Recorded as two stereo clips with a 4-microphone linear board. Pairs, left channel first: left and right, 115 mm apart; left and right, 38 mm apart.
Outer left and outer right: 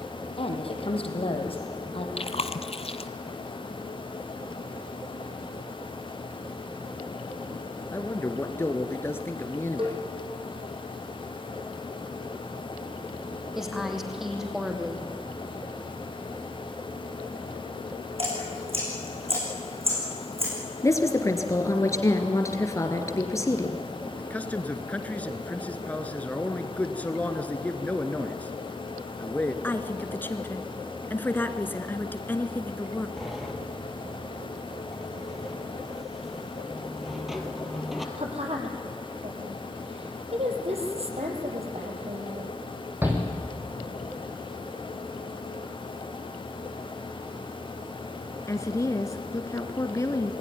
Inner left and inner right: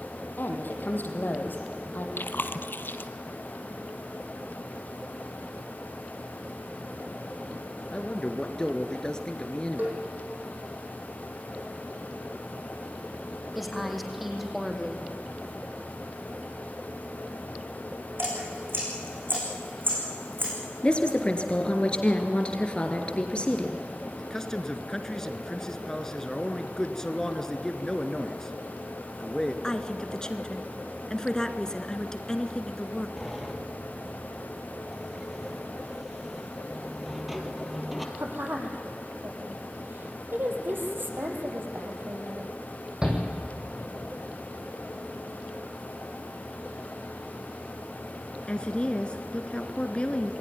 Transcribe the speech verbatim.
And it comes to blows. I I wonder what Dilworthy does think of me anyway. His eyes caved horribly. This was the principle on which Anne wanted her father to be proceeding. The customs of countries and princes' palaces are only good so long as they give no annoyance. The way I think of the children, and for that reason I would do anything in the world. Papa, what is this sense of his back? As it is, look how poor Billy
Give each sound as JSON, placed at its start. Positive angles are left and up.
{"t": 0.4, "sound": "a woman speaking", "side_deg": 55, "distance_m": 4.0}
{"t": 2.2, "sound": "chewing", "side_deg": 60, "distance_m": 1.2}
{"t": 7.9, "sound": "a man speaking", "side_deg": 20, "distance_m": 1.9}
{"t": 9.8, "sound": "a cowbell", "side_deg": -50, "distance_m": 5.5}
{"t": 13.6, "sound": "a woman speaking", "side_deg": -5, "distance_m": 4.5}
{"t": 18.2, "sound": "dripping", "side_deg": -55, "distance_m": 9.5}
{"t": 20.8, "sound": "a woman speaking", "side_deg": 25, "distance_m": 2.0}
{"t": 24.2, "sound": "a man speaking", "side_deg": 15, "distance_m": 1.6}
{"t": 29.6, "sound": "a woman speaking", "side_deg": 15, "distance_m": 1.6}
{"t": 33.2, "sound": "a sliding door", "side_deg": 0, "distance_m": 2.5}
{"t": 38.1, "sound": "a woman speaking", "side_deg": -60, "distance_m": 3.5}
{"t": 43.0, "sound": "a shout", "side_deg": -20, "distance_m": 5.5}
{"t": 48.5, "sound": "a woman speaking", "side_deg": 30, "distance_m": 1.2}